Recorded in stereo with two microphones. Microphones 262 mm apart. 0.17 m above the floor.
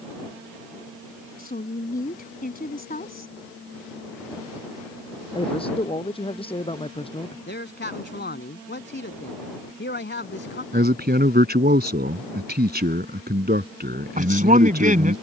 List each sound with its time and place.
1.4 s a woman speaking: 35° left (ahead or behind)
5.3 s a man speaking: 20° left (ahead or behind)
7.5 s a man speaking: 40° left (ahead or behind)
10.7 s a man speaking: 40° right (ahead or behind)
14.2 s a man speaking: 30° right (ahead or behind)